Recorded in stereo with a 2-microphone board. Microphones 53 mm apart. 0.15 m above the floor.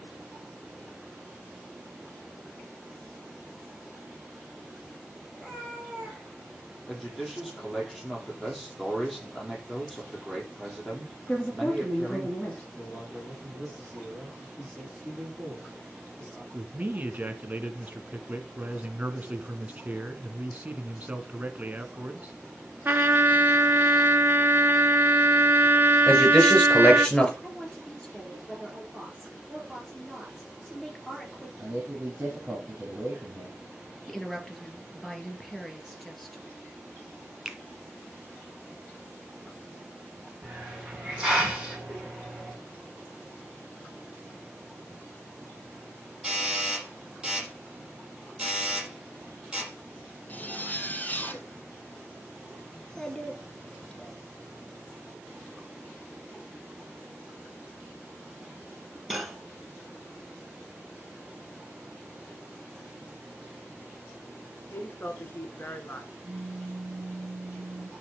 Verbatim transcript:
A judicious collection of the best stories and anecdotes of the great president, there was a many appearing... With me, ejaculated Mister Pickwick, rising nervously from his chair and reseating himself directly afterwards. A judicious collection of... I want to be told whether I ought or ought not to make our acquaintance. And it will be difficult to get away from her. He interrupted him by an imperious gesture. He felt the heat very much.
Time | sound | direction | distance
5.3 | a cat meowing | 10° left (ahead or behind) | 4.5 m
6.9 | a man speaking | centre (ahead or behind) | 4.5 m
11.3 | a woman speaking | 15° left (ahead or behind) | 2 m
12.8 | a man speaking | 15° right (ahead or behind) | 6.5 m
16.5 | a man speaking | 35° right (ahead or behind) | 1.3 m
22.9 | a trumpet | 45° right (ahead or behind) | 0.6 m
26.1 | a man speaking | 15° left (ahead or behind) | 3.5 m
27.4 | a woman speaking | 5° left (ahead or behind) | 3.5 m
31.6 | a man speaking | 40° right (ahead or behind) | 3.5 m
34.1 | a woman speaking | centre (ahead or behind) | 2.5 m
37.5 | a finger snap | 10° right (ahead or behind) | 1.2 m
40.4 | a hiss | 20° right (ahead or behind) | 4.5 m
46.2 | a doorbell | 15° right (ahead or behind) | 6 m
50.3 | a zipper | 35° left (ahead or behind) | 0.9 m
52.7 | a child speaking | 15° left (ahead or behind) | 1.7 m
59.1 | cutlery clinking | centre (ahead or behind) | 2.5 m
64.7 | a woman speaking | 45° left (ahead or behind) | 1.7 m
66.2 | a pop | 55° right (ahead or behind) | 1.1 m